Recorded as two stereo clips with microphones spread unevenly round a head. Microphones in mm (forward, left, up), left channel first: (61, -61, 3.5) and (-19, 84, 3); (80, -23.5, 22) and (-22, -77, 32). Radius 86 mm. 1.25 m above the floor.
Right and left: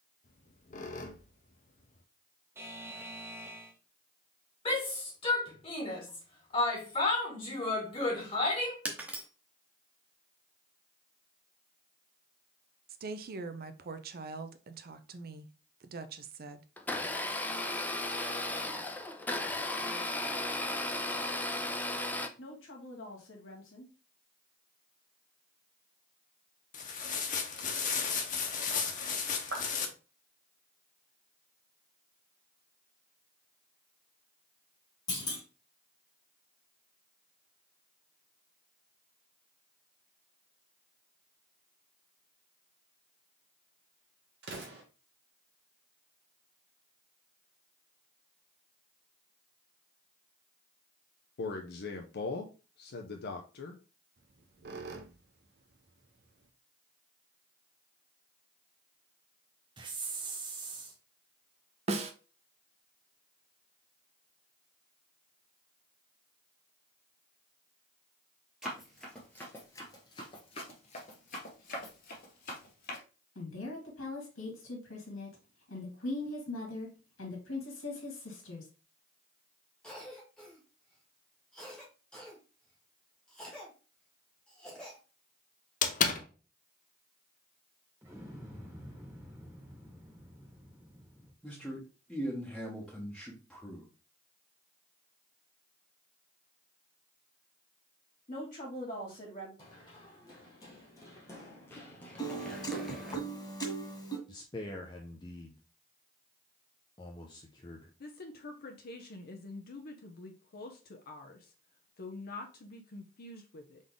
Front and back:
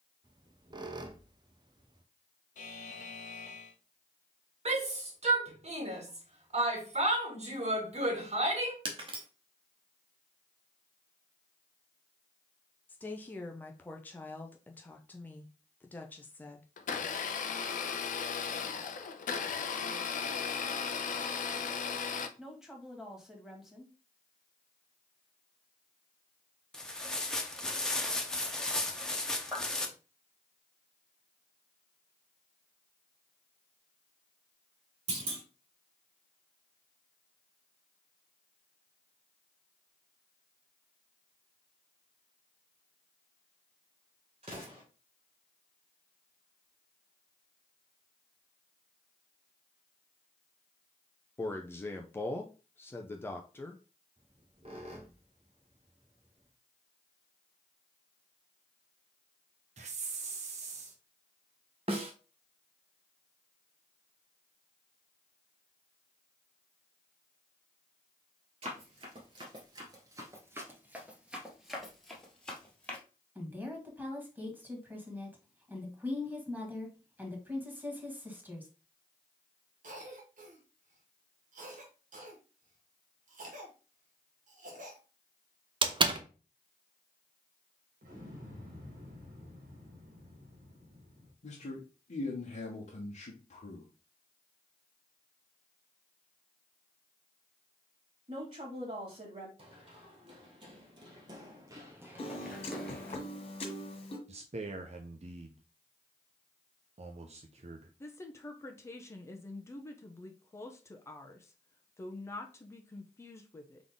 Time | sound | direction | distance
0.2 | a squeak | 105° right | 0.7 m
2.5 | a buzzer | 45° left | 0.9 m
4.7 | a shout | 125° right | 2 m
8.8 | breaking glass | 160° right | 0.8 m
12.9 | a woman speaking | 100° left | 0.6 m
16.8 | a blender | 20° left | 0.6 m
22.4 | a woman speaking | 65° right | 1.8 m
26.7 | tearing paper | 60° right | 0.8 m
29.5 | a clap | 130° left | 1.9 m
35.1 | a clunk | 130° right | 2.0 m
44.4 | an explosion | 150° left | 1.4 m
51.4 | a man speaking | 40° right | 0.6 m
54.2 | a squeak | 150° left | 0.6 m
59.8 | a hiss | straight behind | 0.7 m
61.9 | a snare drum | 165° left | 0.6 m
68.6 | running footsteps | 150° right | 1.8 m
73.3 | a woman speaking | 75° right | 1.8 m
79.8 | a cough | 145° right | 1.8 m
85.8 | a door slam | 105° right | 0.7 m
88.0 | an explosion | 165° right | 1.7 m
91.4 | a man speaking | 25° left | 1.1 m
98.3 | a woman speaking | 115° right | 2 m
99.6 | running footsteps | 125° right | 2.5 m
102.2 | a piano | straight ahead | 1.7 m
104.3 | a man speaking | 125° right | 0.6 m
108.0 | a woman speaking | 35° right | 0.7 m